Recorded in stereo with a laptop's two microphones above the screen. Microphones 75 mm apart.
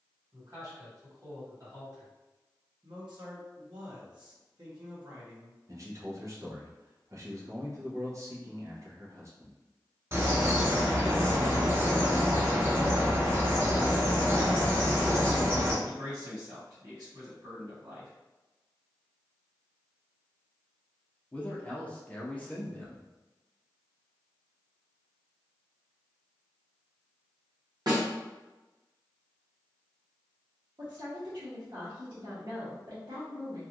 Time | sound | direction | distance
0.3 | a man speaking | 45° right (ahead or behind) | 1.5 m
2.8 | a man speaking | 70° right (ahead or behind) | 0.9 m
5.7 | a man speaking | 40° right (ahead or behind) | 0.7 m
10.1 | a bird | 30° right (ahead or behind) | 1.4 m
15.8 | a man speaking | 55° right (ahead or behind) | 1.7 m
21.3 | a man speaking | 20° left (ahead or behind) | 0.7 m
27.9 | a snare drum | 55° right (ahead or behind) | 1.1 m
30.8 | a woman speaking | 60° right (ahead or behind) | 0.9 m